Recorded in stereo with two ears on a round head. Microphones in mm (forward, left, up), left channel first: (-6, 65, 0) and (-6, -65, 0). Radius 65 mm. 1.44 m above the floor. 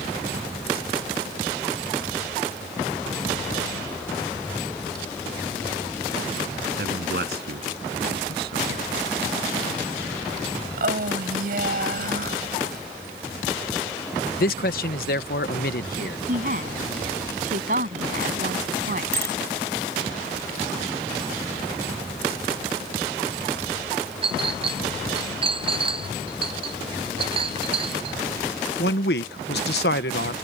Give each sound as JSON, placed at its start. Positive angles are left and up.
{"t": 6.8, "sound": "a man speaking", "side_deg": -70}
{"t": 10.8, "sound": "a woman speaking", "side_deg": -65}
{"t": 14.4, "sound": "a man speaking", "side_deg": 70}
{"t": 16.3, "sound": "a woman speaking", "side_deg": -55}
{"t": 19.1, "sound": "a bicycle bell", "side_deg": -80}
{"t": 24.2, "sound": "a clink", "side_deg": -40}
{"t": 28.8, "sound": "a man speaking", "side_deg": 80}